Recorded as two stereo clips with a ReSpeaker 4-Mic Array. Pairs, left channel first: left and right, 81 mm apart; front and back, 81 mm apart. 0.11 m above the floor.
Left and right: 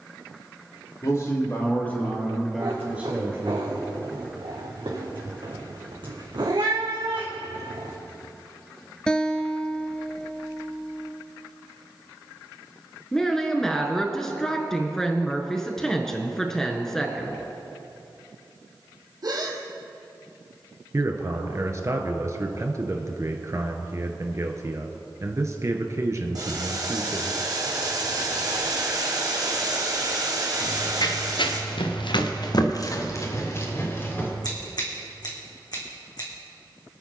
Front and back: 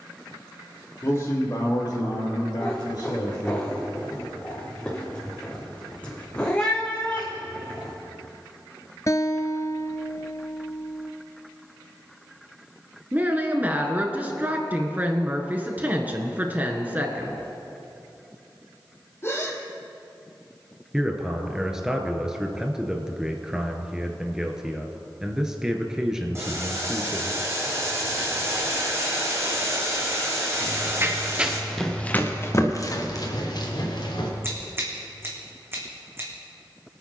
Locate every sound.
1.0 s a man speaking: 50° left, 3 m; by 3.6 s 40° right, 3 m
2.6 s a cat meowing: 70° right, 2 m
9.1 s a guitar: 15° left, 0.6 m
13.1 s a woman speaking: 165° left, 1.2 m
19.2 s a gasp: 55° right, 1.5 m
20.9 s a man speaking: 100° right, 1.3 m
26.4 s boiling: 125° right, 2.5 m
30.6 s running footsteps: 130° left, 1.8 m; by 34.3 s 25° left, 3 m
34.4 s scissors: 120° left, 2.5 m